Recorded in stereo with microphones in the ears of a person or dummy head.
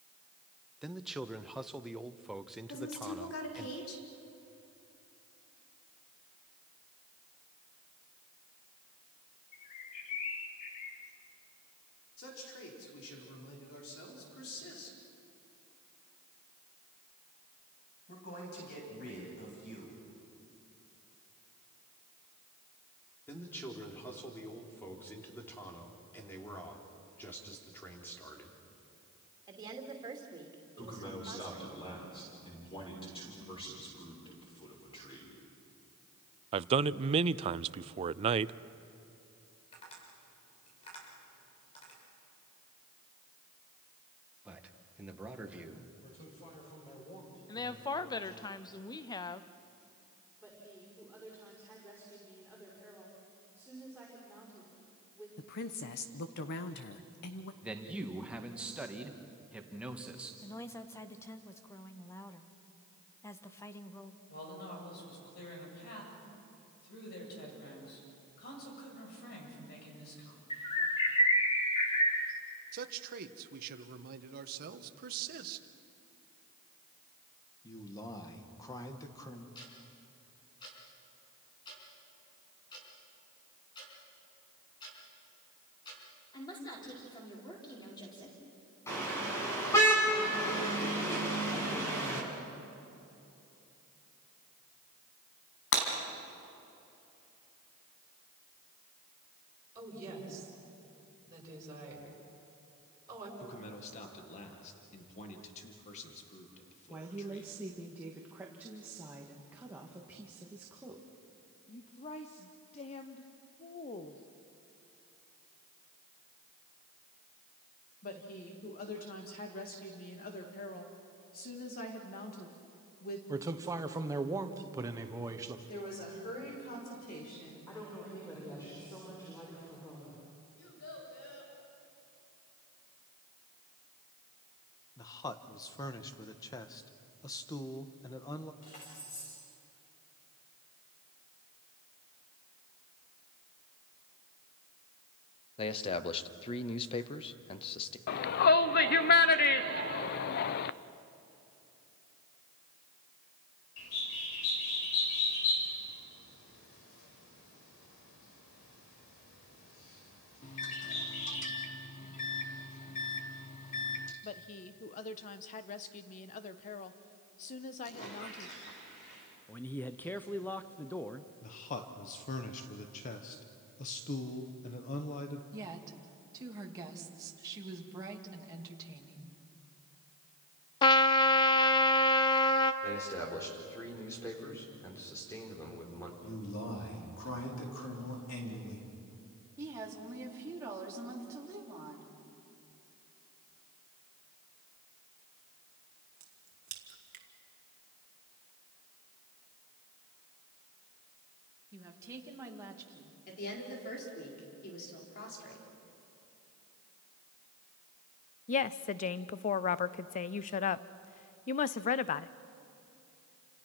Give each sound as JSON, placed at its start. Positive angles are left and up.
{"t": 0.8, "sound": "a man speaking", "side_deg": 0, "distance_m": 0.8}
{"t": 2.7, "sound": "a woman speaking", "side_deg": 85, "distance_m": 4.5}
{"t": 9.5, "sound": "a bird", "side_deg": 35, "distance_m": 1.2}
{"t": 12.2, "sound": "a man speaking", "side_deg": 80, "distance_m": 5.5}
{"t": 18.1, "sound": "a man speaking", "side_deg": 60, "distance_m": 9.5}
{"t": 23.3, "sound": "a man speaking", "side_deg": 15, "distance_m": 3.5}
{"t": 29.5, "sound": "a woman speaking", "side_deg": -25, "distance_m": 3.0}
{"t": 30.8, "sound": "a man speaking", "side_deg": 30, "distance_m": 6.5}
{"t": 36.5, "sound": "a man speaking", "side_deg": -35, "distance_m": 0.5}
{"t": 39.7, "sound": "tapping", "side_deg": 35, "distance_m": 7.0}
{"t": 44.5, "sound": "a man speaking", "side_deg": -10, "distance_m": 2.0}
{"t": 46.0, "sound": "a man speaking", "side_deg": 35, "distance_m": 7.0}
{"t": 47.5, "sound": "a woman speaking", "side_deg": 20, "distance_m": 0.8}
{"t": 50.4, "sound": "a woman speaking", "side_deg": 5, "distance_m": 5.5}
{"t": 55.4, "sound": "a woman speaking", "side_deg": 55, "distance_m": 1.1}
{"t": 57.6, "sound": "a man speaking", "side_deg": -5, "distance_m": 1.8}
{"t": 60.4, "sound": "a woman speaking", "side_deg": 15, "distance_m": 1.4}
{"t": 64.3, "sound": "a man speaking", "side_deg": 55, "distance_m": 9.0}
{"t": 70.5, "sound": "a bird", "side_deg": 30, "distance_m": 1.8}
{"t": 72.7, "sound": "a man speaking", "side_deg": -55, "distance_m": 1.5}
{"t": 77.6, "sound": "a man speaking", "side_deg": 20, "distance_m": 2.0}
{"t": 79.5, "sound": "ticking", "side_deg": 25, "distance_m": 6.0}
{"t": 86.3, "sound": "a woman speaking", "side_deg": 25, "distance_m": 5.5}
{"t": 88.9, "sound": "a car horn", "side_deg": 15, "distance_m": 6.0}
{"t": 95.7, "sound": "breaking glass", "side_deg": 70, "distance_m": 4.5}
{"t": 99.8, "sound": "a woman speaking", "side_deg": -20, "distance_m": 9.0}
{"t": 103.4, "sound": "a man speaking", "side_deg": 45, "distance_m": 2.0}
{"t": 106.9, "sound": "a woman speaking", "side_deg": -10, "distance_m": 2.0}
{"t": 111.7, "sound": "a woman speaking", "side_deg": 35, "distance_m": 1.1}
{"t": 118.0, "sound": "a woman speaking", "side_deg": 50, "distance_m": 3.0}
{"t": 123.3, "sound": "a man speaking", "side_deg": -20, "distance_m": 1.4}
{"t": 125.7, "sound": "a woman speaking", "side_deg": 45, "distance_m": 7.0}
{"t": 127.7, "sound": "a woman speaking", "side_deg": 20, "distance_m": 6.5}
{"t": 130.6, "sound": "a child speaking", "side_deg": 85, "distance_m": 7.5}
{"t": 135.0, "sound": "a man speaking", "side_deg": 20, "distance_m": 1.3}
{"t": 138.6, "sound": "keys jangling", "side_deg": 40, "distance_m": 6.5}
{"t": 145.6, "sound": "a man speaking", "side_deg": 35, "distance_m": 1.0}
{"t": 148.1, "sound": "a shout", "side_deg": 50, "distance_m": 0.8}
{"t": 153.8, "sound": "a bird", "side_deg": 75, "distance_m": 4.5}
{"t": 160.4, "sound": "a microwave", "side_deg": 40, "distance_m": 1.4}
{"t": 164.2, "sound": "a woman speaking", "side_deg": 45, "distance_m": 1.2}
{"t": 167.8, "sound": "a squeak", "side_deg": 40, "distance_m": 8.0}
{"t": 169.5, "sound": "a man speaking", "side_deg": 10, "distance_m": 0.6}
{"t": 171.4, "sound": "a man speaking", "side_deg": 45, "distance_m": 1.4}
{"t": 175.5, "sound": "a woman speaking", "side_deg": -20, "distance_m": 2.5}
{"t": 180.8, "sound": "a trumpet", "side_deg": 25, "distance_m": 0.8}
{"t": 182.8, "sound": "a man speaking", "side_deg": 15, "distance_m": 4.5}
{"t": 186.2, "sound": "a man speaking", "side_deg": 75, "distance_m": 5.0}
{"t": 189.6, "sound": "a woman speaking", "side_deg": -20, "distance_m": 4.0}
{"t": 196.2, "sound": "a crack", "side_deg": -45, "distance_m": 1.5}
{"t": 201.7, "sound": "a woman speaking", "side_deg": -20, "distance_m": 2.5}
{"t": 203.3, "sound": "a woman speaking", "side_deg": 55, "distance_m": 5.0}
{"t": 208.5, "sound": "a woman speaking", "side_deg": 40, "distance_m": 0.5}